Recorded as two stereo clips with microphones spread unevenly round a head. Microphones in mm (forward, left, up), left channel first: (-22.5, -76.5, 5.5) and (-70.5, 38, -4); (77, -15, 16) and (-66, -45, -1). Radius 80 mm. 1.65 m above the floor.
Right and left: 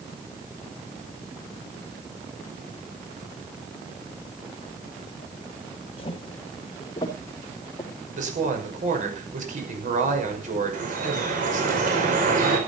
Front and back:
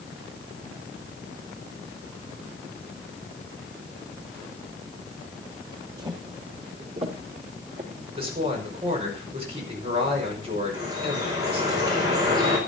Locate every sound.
6.0 s footsteps: 100° right, 3 m; by 8.0 s 135° right, 4 m
8.2 s a woman speaking: 130° left, 5.5 m
10.7 s dripping: 125° left, 5 m